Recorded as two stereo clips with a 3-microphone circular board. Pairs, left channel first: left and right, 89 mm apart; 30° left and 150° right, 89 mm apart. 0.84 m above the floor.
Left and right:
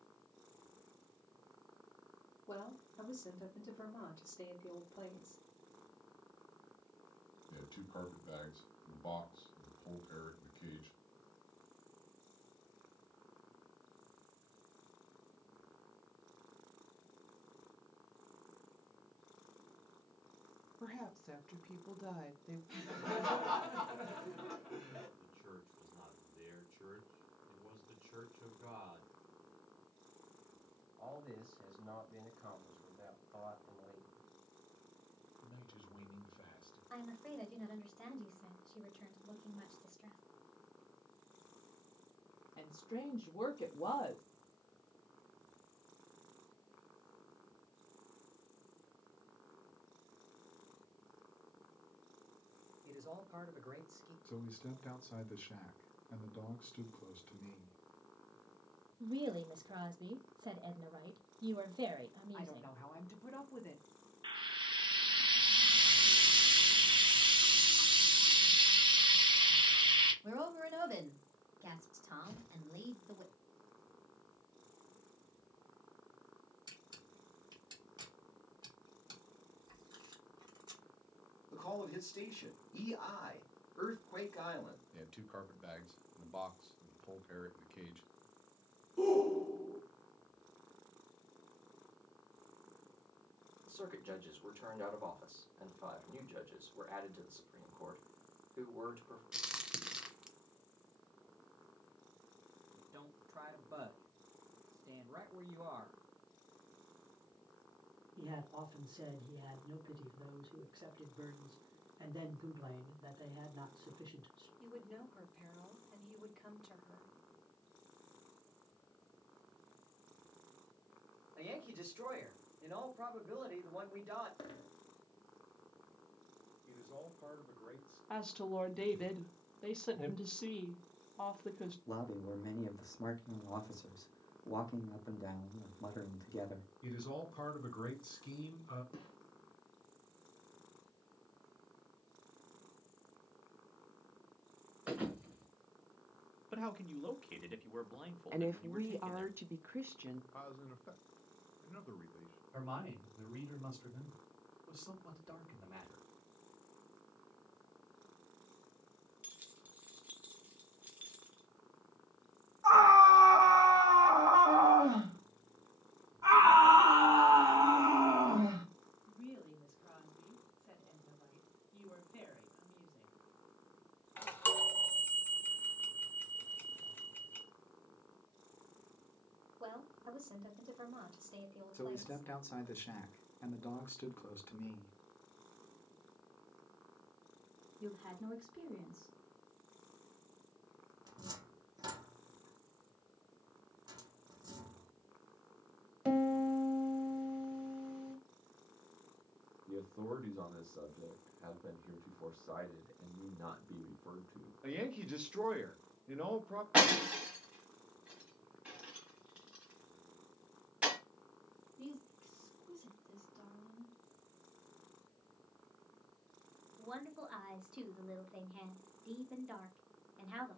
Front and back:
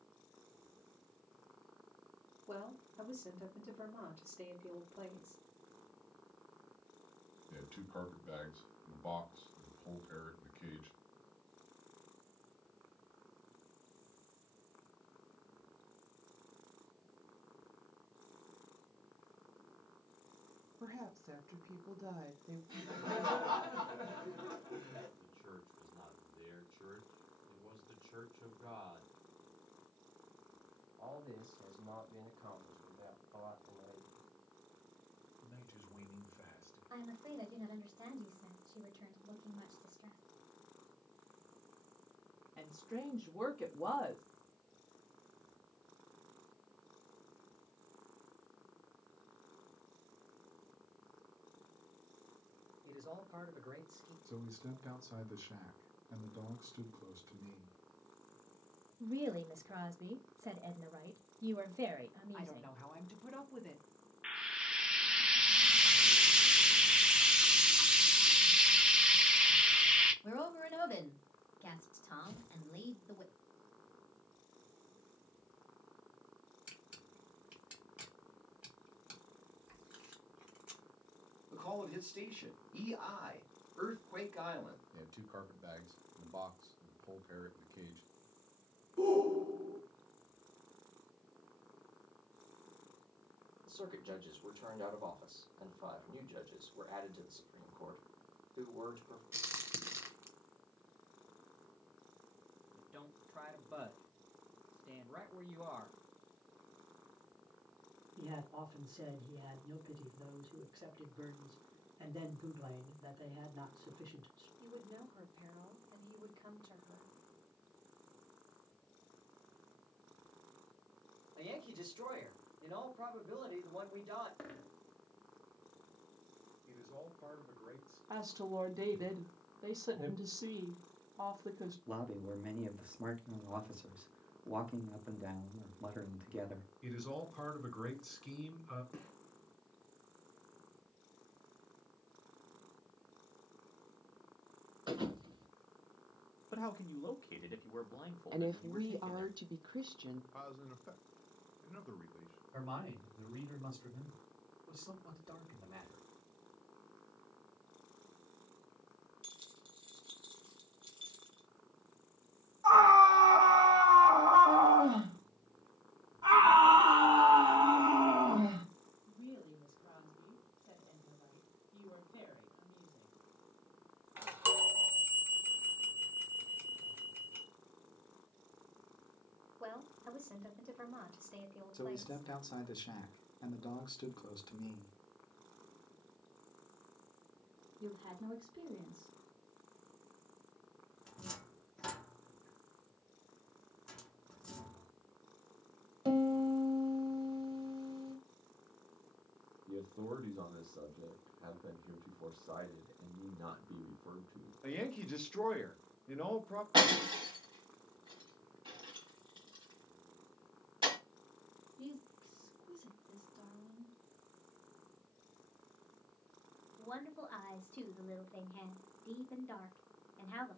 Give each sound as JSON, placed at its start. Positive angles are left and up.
{"t": 2.5, "sound": "a woman speaking", "azimuth_deg": 145, "distance_m": 1.4}
{"t": 7.5, "sound": "a man speaking", "azimuth_deg": 105, "distance_m": 1.2}
{"t": 20.8, "sound": "a woman speaking", "azimuth_deg": 175, "distance_m": 0.8}
{"t": 22.7, "sound": "laughter", "azimuth_deg": 180, "distance_m": 1.7}
{"t": 25.2, "sound": "a man speaking", "azimuth_deg": -170, "distance_m": 2.0}
{"t": 31.0, "sound": "a man speaking", "azimuth_deg": -160, "distance_m": 2.0}
{"t": 35.4, "sound": "a man speaking", "azimuth_deg": 85, "distance_m": 0.9}
{"t": 36.9, "sound": "a woman speaking", "azimuth_deg": 175, "distance_m": 1.7}
{"t": 42.6, "sound": "a woman speaking", "azimuth_deg": 125, "distance_m": 0.7}
{"t": 52.9, "sound": "a man speaking", "azimuth_deg": -125, "distance_m": 0.9}
{"t": 54.2, "sound": "a man speaking", "azimuth_deg": 165, "distance_m": 1.1}
{"t": 59.0, "sound": "a woman speaking", "azimuth_deg": -105, "distance_m": 0.7}
{"t": 62.3, "sound": "a woman speaking", "azimuth_deg": 110, "distance_m": 0.9}
{"t": 64.2, "sound": "frying", "azimuth_deg": -70, "distance_m": 0.5}
{"t": 70.2, "sound": "a woman speaking", "azimuth_deg": -35, "distance_m": 1.0}
{"t": 72.2, "sound": "tearing paper", "azimuth_deg": -155, "distance_m": 1.3}
{"t": 76.7, "sound": "a camera shutter", "azimuth_deg": -80, "distance_m": 1.6}
{"t": 81.5, "sound": "a man speaking", "azimuth_deg": 140, "distance_m": 1.8}
{"t": 84.9, "sound": "a man speaking", "azimuth_deg": -170, "distance_m": 0.8}
{"t": 89.0, "sound": "a shout", "azimuth_deg": -175, "distance_m": 1.5}
{"t": 93.7, "sound": "a man speaking", "azimuth_deg": -155, "distance_m": 1.7}
{"t": 99.3, "sound": "a crack", "azimuth_deg": -165, "distance_m": 0.6}
{"t": 102.8, "sound": "a man speaking", "azimuth_deg": -80, "distance_m": 0.6}
{"t": 108.2, "sound": "a man speaking", "azimuth_deg": -115, "distance_m": 1.8}
{"t": 114.6, "sound": "a woman speaking", "azimuth_deg": -175, "distance_m": 1.5}
{"t": 121.4, "sound": "a woman speaking", "azimuth_deg": -160, "distance_m": 2.0}
{"t": 124.4, "sound": "a dropped coin", "azimuth_deg": 105, "distance_m": 0.7}
{"t": 126.7, "sound": "a man speaking", "azimuth_deg": 160, "distance_m": 1.6}
{"t": 128.1, "sound": "a woman speaking", "azimuth_deg": 170, "distance_m": 0.7}
{"t": 131.9, "sound": "a man speaking", "azimuth_deg": 135, "distance_m": 1.0}
{"t": 136.8, "sound": "a man speaking", "azimuth_deg": 120, "distance_m": 1.7}
{"t": 138.9, "sound": "a gunshot", "azimuth_deg": 105, "distance_m": 1.0}
{"t": 144.9, "sound": "a thud", "azimuth_deg": -160, "distance_m": 1.0}
{"t": 146.5, "sound": "a man speaking", "azimuth_deg": -10, "distance_m": 0.7}
{"t": 148.3, "sound": "a woman speaking", "azimuth_deg": -150, "distance_m": 0.5}
{"t": 150.3, "sound": "a man speaking", "azimuth_deg": 120, "distance_m": 0.7}
{"t": 152.5, "sound": "a man speaking", "azimuth_deg": -165, "distance_m": 2.0}
{"t": 159.2, "sound": "keys jangling", "azimuth_deg": -160, "distance_m": 0.9}
{"t": 162.6, "sound": "a scream", "azimuth_deg": -130, "distance_m": 1.1}
{"t": 169.1, "sound": "a woman speaking", "azimuth_deg": 25, "distance_m": 1.1}
{"t": 174.2, "sound": "a chime", "azimuth_deg": 155, "distance_m": 0.5}
{"t": 179.6, "sound": "a woman speaking", "azimuth_deg": -80, "distance_m": 1.3}
{"t": 181.7, "sound": "a man speaking", "azimuth_deg": 35, "distance_m": 0.8}
{"t": 187.8, "sound": "a woman speaking", "azimuth_deg": -170, "distance_m": 2.0}
{"t": 191.1, "sound": "a cupboard door", "azimuth_deg": -50, "distance_m": 0.7}
{"t": 196.1, "sound": "a piano", "azimuth_deg": -165, "distance_m": 2.0}
{"t": 199.7, "sound": "a man speaking", "azimuth_deg": -140, "distance_m": 1.1}
{"t": 204.6, "sound": "a woman speaking", "azimuth_deg": -35, "distance_m": 0.9}
{"t": 206.7, "sound": "breaking glass", "azimuth_deg": -165, "distance_m": 1.4}
{"t": 211.8, "sound": "a woman speaking", "azimuth_deg": -170, "distance_m": 1.7}
{"t": 216.8, "sound": "a woman speaking", "azimuth_deg": -20, "distance_m": 1.0}